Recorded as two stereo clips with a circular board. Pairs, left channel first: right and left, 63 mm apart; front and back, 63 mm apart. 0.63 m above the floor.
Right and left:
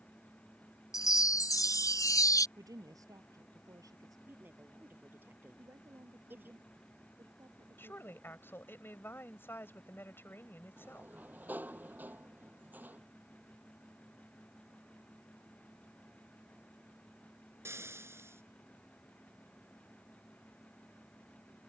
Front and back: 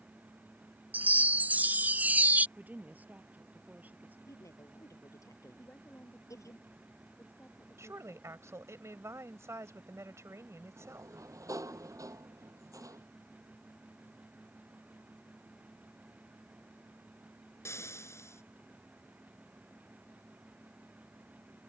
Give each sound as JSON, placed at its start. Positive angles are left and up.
{"t": 0.9, "sound": "a chime", "azimuth_deg": -115}
{"t": 2.6, "sound": "a woman speaking", "azimuth_deg": 115}
{"t": 4.3, "sound": "a woman speaking", "azimuth_deg": 35}
{"t": 5.6, "sound": "a woman speaking", "azimuth_deg": 60}
{"t": 7.8, "sound": "a woman speaking", "azimuth_deg": -140}
{"t": 10.8, "sound": "a sliding door", "azimuth_deg": 155}
{"t": 17.6, "sound": "frying", "azimuth_deg": 45}